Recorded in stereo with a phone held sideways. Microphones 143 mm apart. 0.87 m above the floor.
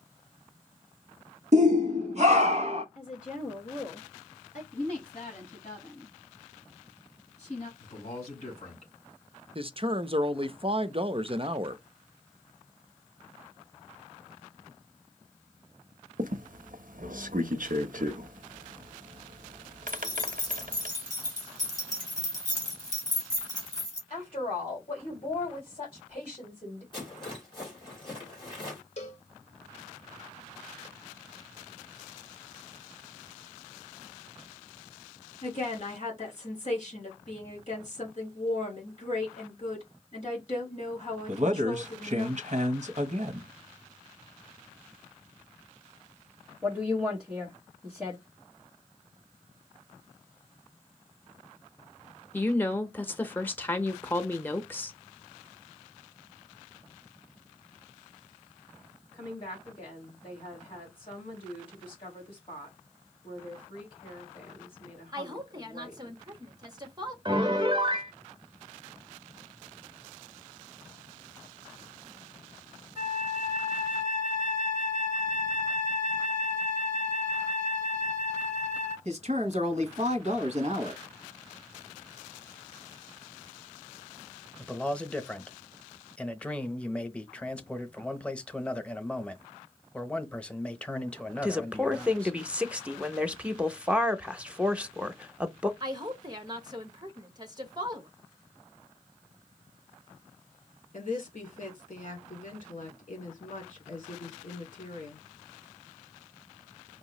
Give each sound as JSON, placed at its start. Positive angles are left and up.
{"t": 1.5, "sound": "a shout", "side_deg": -55, "distance_m": 1.5}
{"t": 3.0, "sound": "a woman speaking", "side_deg": 55, "distance_m": 3.5}
{"t": 4.7, "sound": "a woman speaking", "side_deg": 50, "distance_m": 4.0}
{"t": 7.8, "sound": "a man speaking", "side_deg": 45, "distance_m": 4.5}
{"t": 9.6, "sound": "a man speaking", "side_deg": -40, "distance_m": 0.5}
{"t": 16.2, "sound": "a squeak", "side_deg": -70, "distance_m": 0.6}
{"t": 19.9, "sound": "keys jangling", "side_deg": 55, "distance_m": 1.7}
{"t": 24.1, "sound": "a woman speaking", "side_deg": 40, "distance_m": 4.0}
{"t": 26.9, "sound": "a rattle", "side_deg": 35, "distance_m": 3.0}
{"t": 29.0, "sound": "a cowbell", "side_deg": 50, "distance_m": 1.5}
{"t": 35.4, "sound": "a woman speaking", "side_deg": 55, "distance_m": 4.0}
{"t": 41.3, "sound": "a man speaking", "side_deg": -55, "distance_m": 0.9}
{"t": 46.6, "sound": "a woman speaking", "side_deg": -5, "distance_m": 1.4}
{"t": 52.3, "sound": "a woman speaking", "side_deg": 15, "distance_m": 0.7}
{"t": 59.1, "sound": "a woman speaking", "side_deg": 35, "distance_m": 4.0}
{"t": 65.1, "sound": "a woman speaking", "side_deg": -30, "distance_m": 1.4}
{"t": 67.2, "sound": "a piano", "side_deg": -30, "distance_m": 0.6}
{"t": 73.0, "sound": "a flute", "side_deg": 55, "distance_m": 4.0}
{"t": 79.0, "sound": "a man speaking", "side_deg": -50, "distance_m": 1.3}
{"t": 84.6, "sound": "a man speaking", "side_deg": 10, "distance_m": 0.8}
{"t": 91.4, "sound": "a woman speaking", "side_deg": -10, "distance_m": 0.6}
{"t": 95.8, "sound": "a woman speaking", "side_deg": -30, "distance_m": 1.0}
{"t": 100.9, "sound": "a woman speaking", "side_deg": 60, "distance_m": 2.5}